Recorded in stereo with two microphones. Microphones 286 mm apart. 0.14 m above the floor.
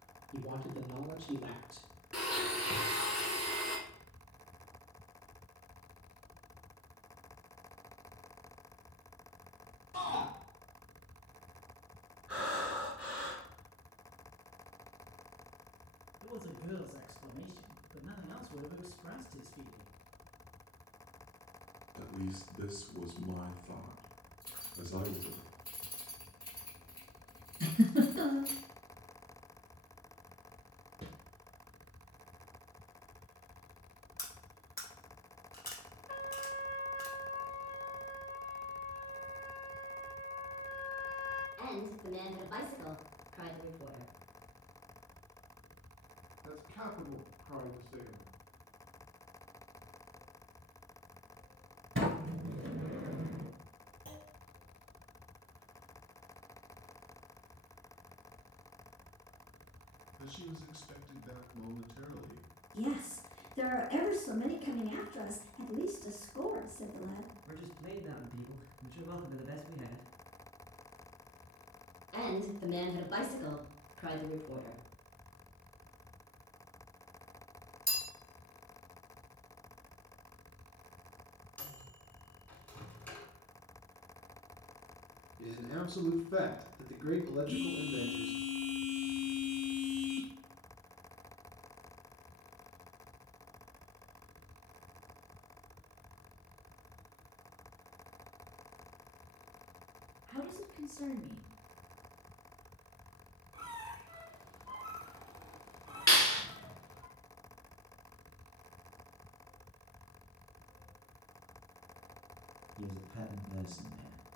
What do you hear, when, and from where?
0.3 s a man speaking: 30° left (ahead or behind), 1.8 m
2.1 s a blender: centre (ahead or behind), 1.2 m
9.9 s a shout: 30° left (ahead or behind), 2 m
12.3 s breathing: 5° right (ahead or behind), 1.4 m
16.2 s a man speaking: 10° right (ahead or behind), 1.3 m
21.9 s a man speaking: 30° left (ahead or behind), 1.6 m
24.4 s keys jangling: 15° left (ahead or behind), 1.8 m
27.6 s a giggle: 30° right (ahead or behind), 0.9 m
31.0 s a whoosh: 20° right (ahead or behind), 0.6 m
34.2 s cutlery clinking: 35° left (ahead or behind), 1.0 m
36.1 s a trumpet: 30° left (ahead or behind), 1.0 m
41.6 s a woman speaking: 5° left (ahead or behind), 1.2 m
46.4 s a man speaking: 5° left (ahead or behind), 1.5 m
52.0 s a sliding door: 45° right (ahead or behind), 0.8 m
54.0 s a clunk: 30° left (ahead or behind), 1.2 m
60.2 s a man speaking: 5° right (ahead or behind), 1.9 m
62.7 s a woman speaking: 25° left (ahead or behind), 1.8 m
67.5 s a man speaking: 10° right (ahead or behind), 1.2 m
72.1 s a woman speaking: 10° left (ahead or behind), 1.6 m
77.9 s a bell: 30° left (ahead or behind), 2 m
81.6 s a microwave: 5° left (ahead or behind), 0.8 m
85.4 s a man speaking: 15° left (ahead or behind), 1.2 m
87.5 s a phone buzzing: 25° left (ahead or behind), 0.8 m
100.3 s a man speaking: 5° left (ahead or behind), 1.9 m
103.5 s a squeak: 15° right (ahead or behind), 0.7 m
106.1 s a clap: 10° left (ahead or behind), 1.8 m
112.8 s a man speaking: 20° right (ahead or behind), 1.3 m